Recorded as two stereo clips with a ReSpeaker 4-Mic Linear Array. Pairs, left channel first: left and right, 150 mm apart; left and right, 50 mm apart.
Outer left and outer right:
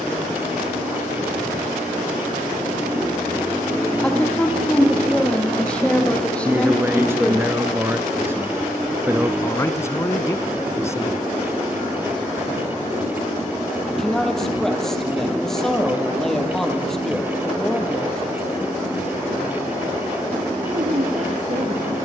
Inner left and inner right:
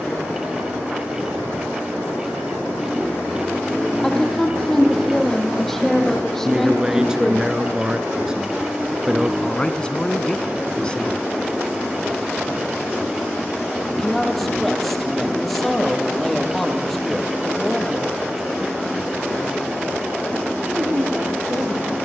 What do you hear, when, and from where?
4.0 s a woman speaking: 10° left (ahead or behind), 4.5 m
6.5 s a man speaking: 15° right (ahead or behind), 1.7 m
9.4 s a man speaking: 20° left (ahead or behind), 1.4 m
13.9 s a man speaking: 5° left (ahead or behind), 4.5 m
20.6 s a woman speaking: 50° right (ahead or behind), 4 m